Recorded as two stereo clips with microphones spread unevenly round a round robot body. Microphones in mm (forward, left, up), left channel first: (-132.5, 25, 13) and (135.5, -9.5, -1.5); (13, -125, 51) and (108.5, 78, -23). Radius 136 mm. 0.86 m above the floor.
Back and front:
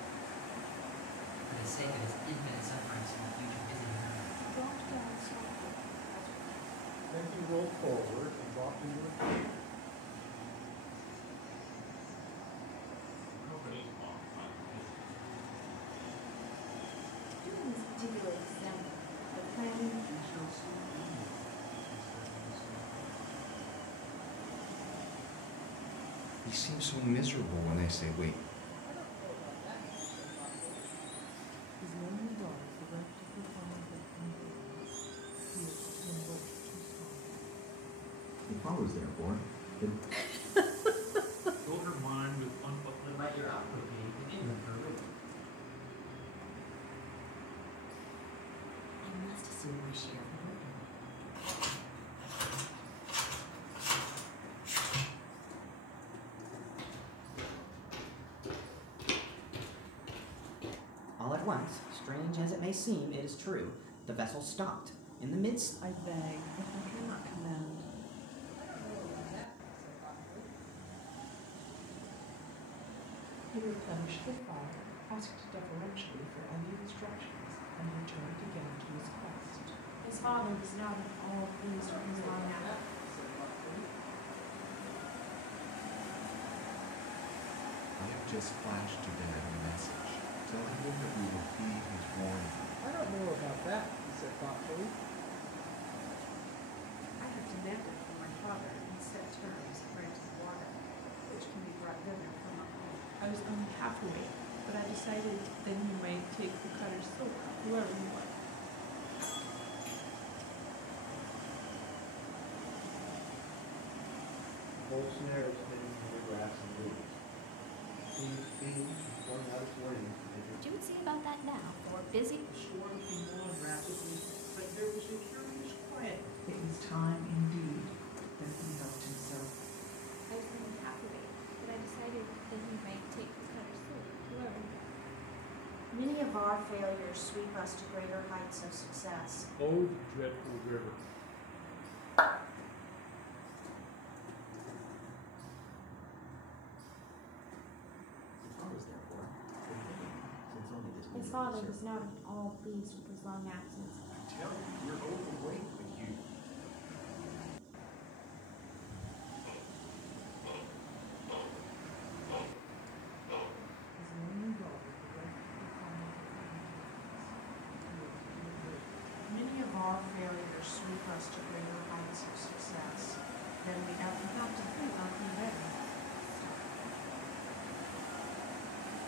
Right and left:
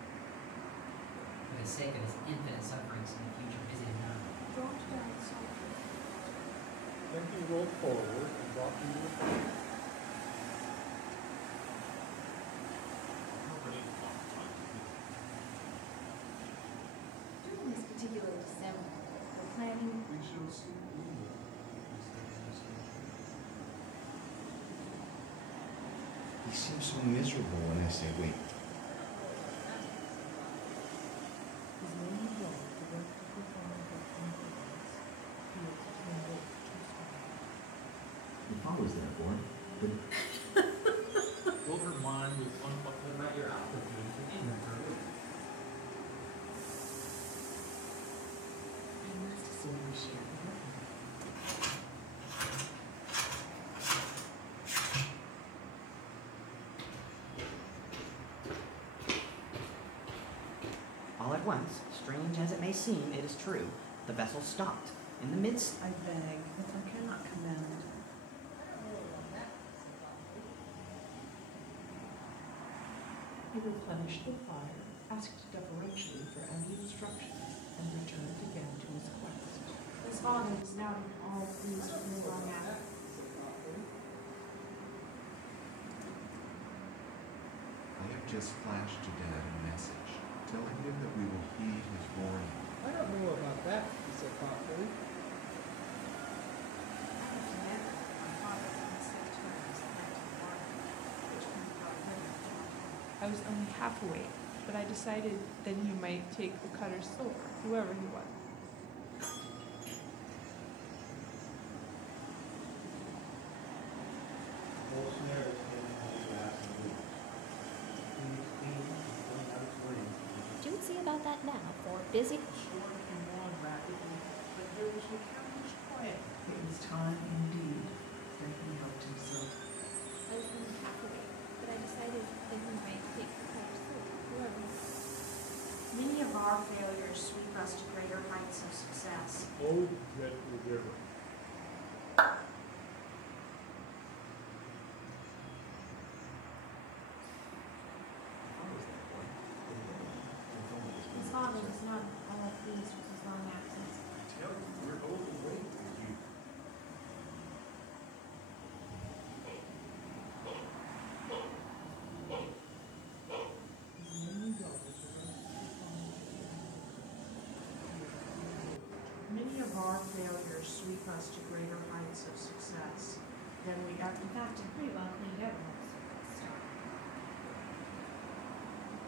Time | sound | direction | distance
1.5 | a man speaking | 155° right | 3.5 m
4.4 | a woman speaking | 170° right | 2.5 m
7.1 | a man speaking | 50° right | 1.7 m
9.2 | hammering | 175° right | 3 m
13.3 | a man speaking | 145° right | 3.5 m
17.4 | a woman speaking | 130° right | 1.7 m
20.1 | a man speaking | 80° left | 1.8 m
26.4 | a man speaking | straight behind | 0.7 m
28.8 | a woman speaking | 80° right | 1.8 m
31.8 | a woman speaking | 50° right | 0.6 m
38.5 | a man speaking | 95° right | 0.9 m
40.1 | a giggle | 100° right | 0.6 m
41.6 | a man speaking | 40° right | 1.5 m
43.0 | a man speaking | 155° left | 4 m
49.0 | a woman speaking | 145° left | 1.9 m
51.4 | scissors | 125° right | 2.5 m
56.8 | footsteps | 165° right | 2.5 m
61.2 | a man speaking | 15° left | 0.8 m
65.8 | a woman speaking | 60° left | 0.9 m
68.6 | a woman speaking | 60° right | 1.3 m
73.5 | a woman speaking | 60° right | 1.5 m
80.0 | a woman speaking | straight behind | 3.5 m
81.8 | a woman speaking | 160° right | 1.1 m
88.0 | a man speaking | 155° right | 1.3 m
92.8 | a woman speaking | 65° left | 0.5 m
97.2 | a woman speaking | 130° right | 1.3 m
103.2 | a woman speaking | 5° right | 0.8 m
109.1 | a bell | 170° left | 2.5 m
114.8 | a man speaking | 130° right | 2.5 m
120.6 | a woman speaking | 10° left | 0.6 m
122.5 | a man speaking | 50° right | 2.5 m
126.5 | a woman speaking | 120° right | 0.9 m
130.3 | a woman speaking | 30° left | 1.3 m
135.9 | a woman speaking | 85° right | 1.5 m
139.6 | a man speaking | 175° right | 0.5 m
142.2 | a clap | 95° left | 1.1 m
148.4 | a man speaking | 140° right | 1.8 m
151.1 | a woman speaking | 90° right | 0.6 m
154.1 | a man speaking | 95° right | 1.6 m
158.8 | ticking | 155° left | 3 m
164.0 | a woman speaking | 60° right | 0.8 m
169.3 | a woman speaking | 170° right | 1.8 m
174.2 | a woman speaking | 120° left | 0.6 m